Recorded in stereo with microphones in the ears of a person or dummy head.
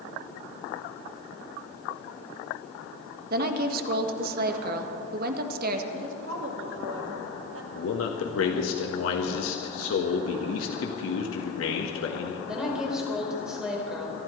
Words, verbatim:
Then I gave Scroll to the slave girl, who went upstairs. It is probable, however, will not the bravest and wisest soul be least confused or deranged by any? Then I gave Scroll to the slave girl,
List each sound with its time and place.
3.3 s a woman speaking: 45° right (ahead or behind), 1.6 m
5.9 s a woman speaking: 65° right (ahead or behind), 2.5 m
7.7 s a man speaking: 70° left (ahead or behind), 1.4 m
12.5 s a woman speaking: 5° left (ahead or behind), 5 m